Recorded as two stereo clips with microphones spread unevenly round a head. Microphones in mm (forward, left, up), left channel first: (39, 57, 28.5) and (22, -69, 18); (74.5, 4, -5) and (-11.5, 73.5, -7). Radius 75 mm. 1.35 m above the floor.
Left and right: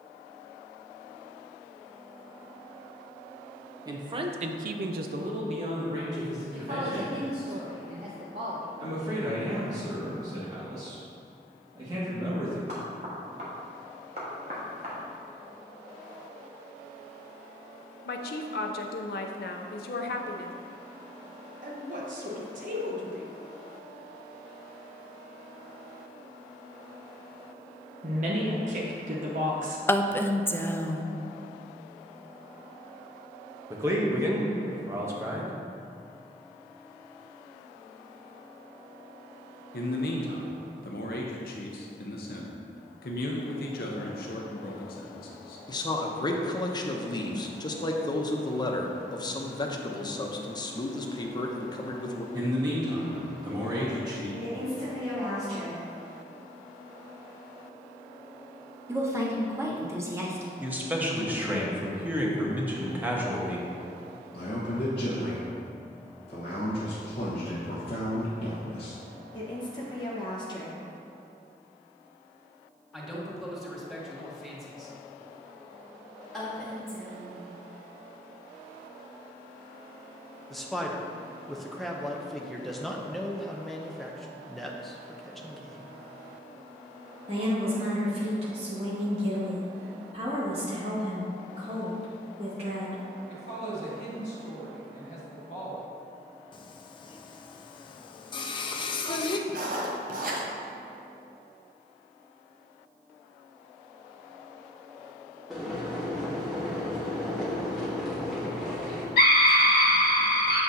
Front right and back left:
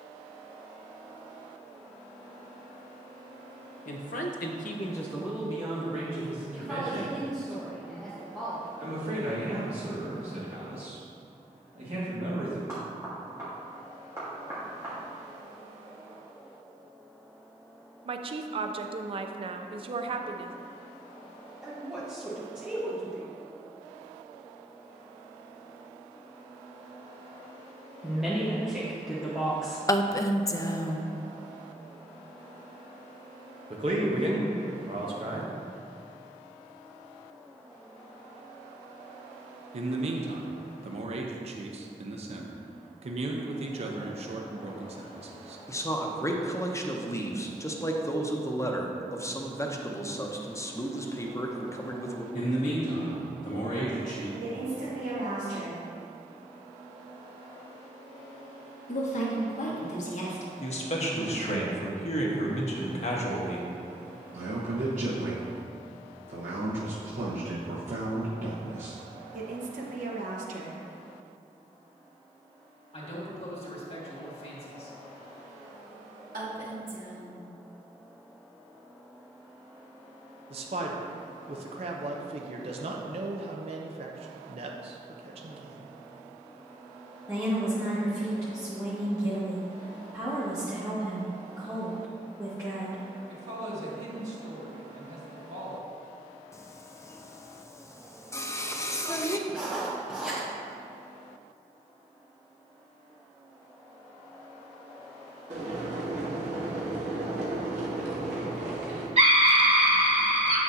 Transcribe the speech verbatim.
In front and keeping just a little beyond the range of his You call it an in-story, and that's the quality. I'm afraid I am, sir, said Alice. I can't remember the... My chief object in life now is your happiness. And what sort of table do we? Many a kick did the box up and down. Quickly, begin, or else cry. In the meantime, the more aged chiefs in the center communed with each other in short and broken sentences. He saw a great collection of leaves, just like those of the letter, of some vegetable substance, smooth as paper and covered with... In the meantime, the more aged chief... It instantly aroused her. You will find him quite enthusiastic. You especially shrank from hearing her mention casually. I opened it gently. The lounge was plunged in profound darkness. It instantly aroused her. I don't propose to respect your old fancies. Up and down. The spider, with the crab-like figure, does not know how to manufacture nets for catching game. Lan was on her feet, swaying giddily, powerless to help him, cold with dread. It follows a hidden story and has the ball.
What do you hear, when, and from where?
3.9 s a man speaking: 35° right, 1.0 m; by 7.5 s 175° right, 2.5 m
6.5 s a woman speaking: 125° right, 0.8 m
8.8 s a man speaking: 165° right, 2.0 m
12.7 s knocking: 145° right, 1.4 m
18.1 s a woman speaking: 100° left, 0.6 m
21.6 s a woman speaking: 135° right, 1.2 m
28.0 s a woman speaking: 130° right, 0.9 m
29.9 s a woman speaking: 10° left, 0.6 m
33.7 s a man speaking: 165° right, 0.9 m
39.7 s a man speaking: 115° left, 0.7 m
45.7 s a man speaking: 25° left, 0.8 m
52.3 s a man speaking: 40° right, 1.7 m
54.4 s a woman speaking: 175° left, 1.9 m
58.9 s a woman speaking: 30° right, 1.5 m
60.6 s a man speaking: 20° right, 1.2 m
64.3 s a man speaking: 135° left, 1.1 m
69.3 s a woman speaking: 145° left, 1.1 m
72.9 s a man speaking: 10° right, 1.9 m
76.3 s a woman speaking: 170° left, 2.5 m
80.5 s a man speaking: 175° left, 0.6 m
87.3 s a woman speaking: 150° right, 2.0 m
93.3 s a woman speaking: 125° left, 1.9 m
96.5 s singing: 25° left, 0.5 m
99.5 s writing: 135° right, 0.8 m
105.5 s boiling: 175° left, 1.2 m
109.2 s a scream: 115° left, 2 m